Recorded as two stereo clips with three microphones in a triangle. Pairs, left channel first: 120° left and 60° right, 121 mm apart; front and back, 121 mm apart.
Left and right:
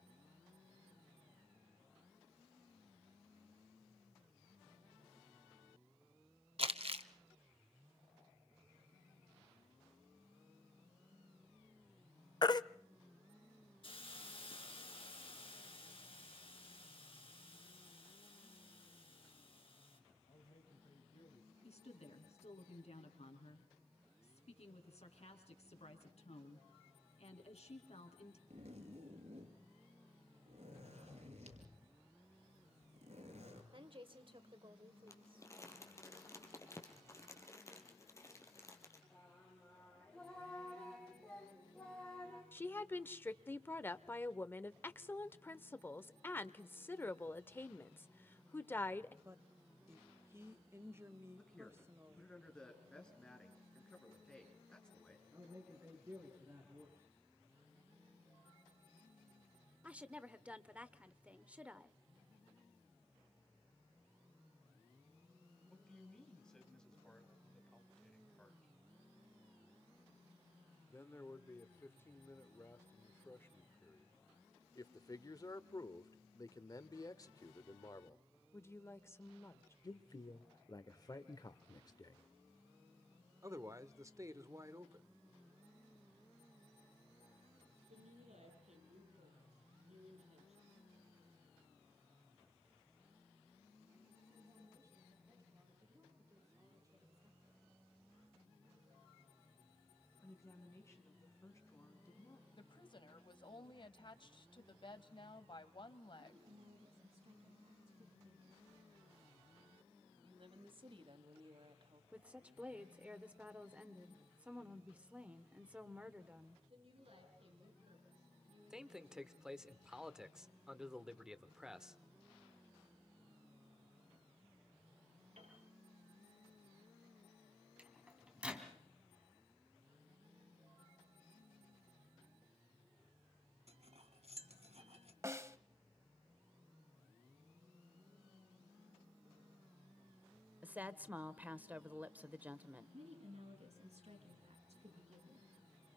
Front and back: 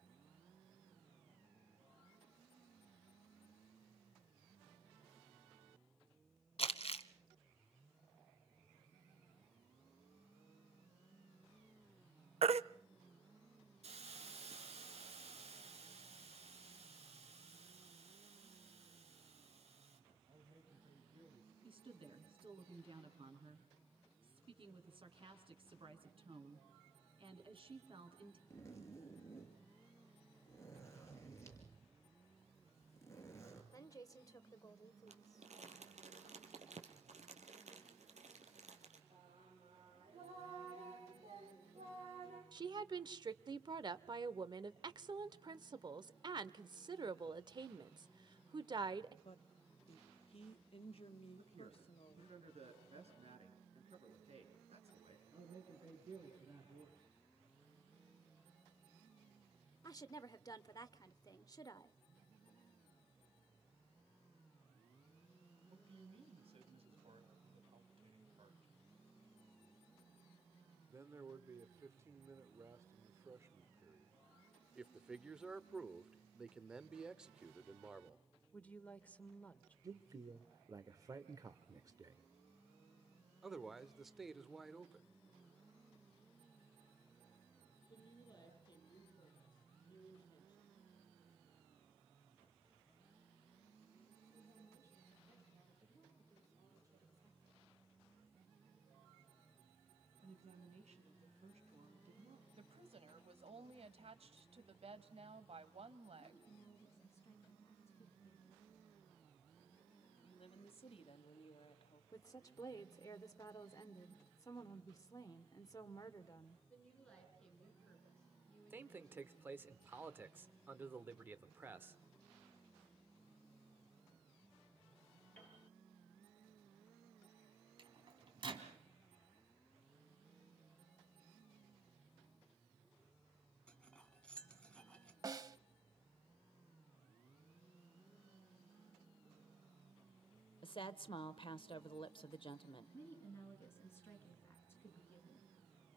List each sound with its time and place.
6.6 s crumpling: 30° right, 1.0 m
12.4 s a baby crying: 170° left, 0.5 m
13.8 s a hiss: 160° left, 3 m
20.2 s a man speaking: 140° left, 2.5 m
21.6 s a woman speaking: 140° left, 4.5 m
28.5 s a zipper: 65° right, 5 m
33.7 s a woman speaking: 50° right, 1.8 m
35.1 s crumpling: 175° right, 3.5 m
39.1 s singing: 160° right, 7 m
42.5 s a woman speaking: straight behind, 1.0 m
49.2 s a woman speaking: 5° left, 1.3 m
51.4 s a man speaking: 160° right, 5 m
55.3 s a man speaking: 125° right, 5 m
59.8 s a woman speaking: 10° left, 1.0 m
65.7 s a man speaking: 155° right, 2 m
70.9 s a man speaking: 160° left, 1.0 m
74.8 s a man speaking: 100° left, 1.1 m
78.5 s a woman speaking: 70° left, 1.7 m
79.8 s a man speaking: 145° left, 1.2 m
83.4 s a man speaking: 95° right, 1.0 m
87.8 s a woman speaking: 55° right, 9.5 m
94.3 s a woman speaking: 120° right, 10 m
100.2 s a woman speaking: 175° right, 4.5 m
102.5 s a woman speaking: 160° left, 1.9 m
106.2 s a woman speaking: 65° right, 4.5 m
110.2 s a woman speaking: 25° right, 1.9 m
112.1 s a woman speaking: 5° left, 1.2 m
116.6 s a woman speaking: 85° right, 6.5 m
118.7 s a man speaking: 135° right, 1.2 m
125.4 s a piano: 75° right, 9.5 m
127.8 s a microwave: 140° right, 3.5 m
133.7 s cutlery clinking: 80° right, 1.9 m
135.2 s a snare drum: 125° right, 0.8 m
140.6 s a woman speaking: 10° left, 1.1 m
142.9 s a woman speaking: 70° right, 6.5 m